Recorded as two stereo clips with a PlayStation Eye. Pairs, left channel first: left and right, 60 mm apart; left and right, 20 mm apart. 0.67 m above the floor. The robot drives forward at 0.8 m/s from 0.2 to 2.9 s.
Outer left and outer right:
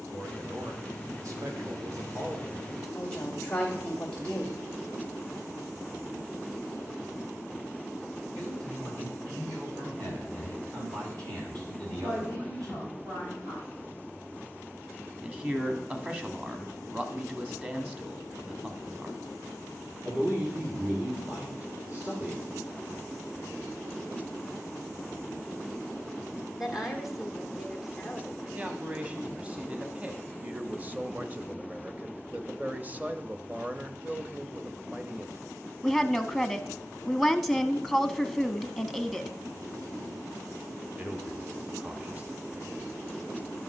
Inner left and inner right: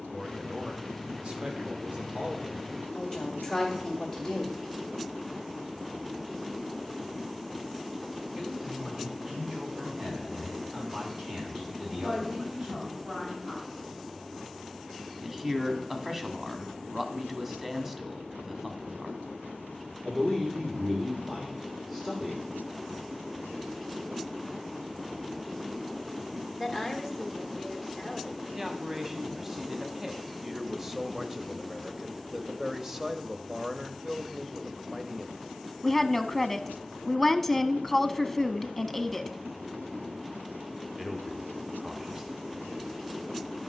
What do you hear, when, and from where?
0.1 s a man speaking: 55° right (ahead or behind), 1.9 m; by 2.6 s 50° right (ahead or behind), 2.0 m
2.9 s a woman speaking: 10° left (ahead or behind), 2 m
8.3 s a man speaking: 75° right (ahead or behind), 5 m
12.0 s a woman speaking: 75° right (ahead or behind), 3.5 m
15.2 s a man speaking: 30° right (ahead or behind), 1.2 m
20.1 s a man speaking: 25° right (ahead or behind), 1.4 m
26.6 s a woman speaking: 5° right (ahead or behind), 1.5 m
28.5 s a man speaking: 20° right (ahead or behind), 0.9 m
30.4 s a man speaking: 25° right (ahead or behind), 0.7 m
35.8 s a woman speaking: centre (ahead or behind), 0.6 m
41.0 s a man speaking: 25° right (ahead or behind), 0.9 m